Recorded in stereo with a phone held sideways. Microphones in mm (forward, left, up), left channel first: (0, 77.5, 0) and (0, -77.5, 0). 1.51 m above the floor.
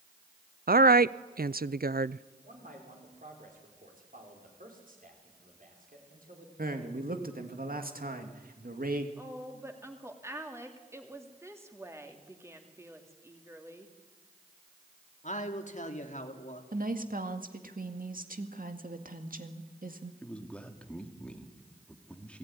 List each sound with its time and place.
0.7 s a woman speaking: 70° right (ahead or behind), 0.6 m
2.4 s a man speaking: 65° right (ahead or behind), 6 m
6.6 s a man speaking: 70° right (ahead or behind), 2.5 m
9.2 s a woman speaking: 15° right (ahead or behind), 3 m
15.2 s a man speaking: 50° left (ahead or behind), 2.5 m
16.7 s a woman speaking: 65° right (ahead or behind), 2 m
20.2 s a man speaking: 10° left (ahead or behind), 2.5 m